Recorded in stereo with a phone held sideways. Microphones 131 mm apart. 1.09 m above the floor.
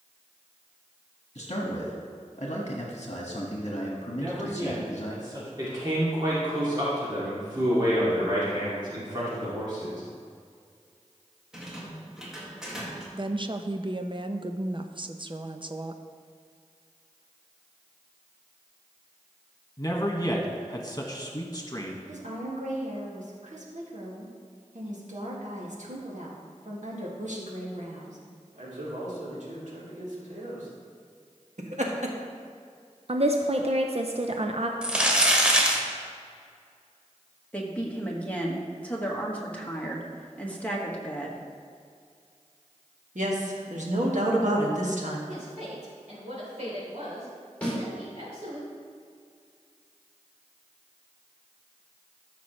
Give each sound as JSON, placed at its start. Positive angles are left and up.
{"t": 1.4, "sound": "a man speaking", "side_deg": 50, "distance_m": 1.5}
{"t": 4.1, "sound": "a man speaking", "side_deg": -35, "distance_m": 2.5}
{"t": 5.6, "sound": "a man speaking", "side_deg": -35, "distance_m": 2.0}
{"t": 11.5, "sound": "a rattle", "side_deg": -5, "distance_m": 1.9}
{"t": 13.1, "sound": "a woman speaking", "side_deg": -40, "distance_m": 0.6}
{"t": 19.8, "sound": "a man speaking", "side_deg": 30, "distance_m": 1.3}
{"t": 22.1, "sound": "a woman speaking", "side_deg": -75, "distance_m": 1.9}
{"t": 28.6, "sound": "a man speaking", "side_deg": -80, "distance_m": 3.0}
{"t": 31.6, "sound": "laughter", "side_deg": -70, "distance_m": 1.5}
{"t": 33.1, "sound": "a woman speaking", "side_deg": -55, "distance_m": 0.5}
{"t": 34.8, "sound": "crumpling", "side_deg": -10, "distance_m": 1.2}
{"t": 37.5, "sound": "a woman speaking", "side_deg": 10, "distance_m": 1.4}
{"t": 43.1, "sound": "a woman speaking", "side_deg": -75, "distance_m": 1.6}
{"t": 45.3, "sound": "a woman speaking", "side_deg": -65, "distance_m": 3.5}
{"t": 47.6, "sound": "a snare drum", "side_deg": 10, "distance_m": 3.0}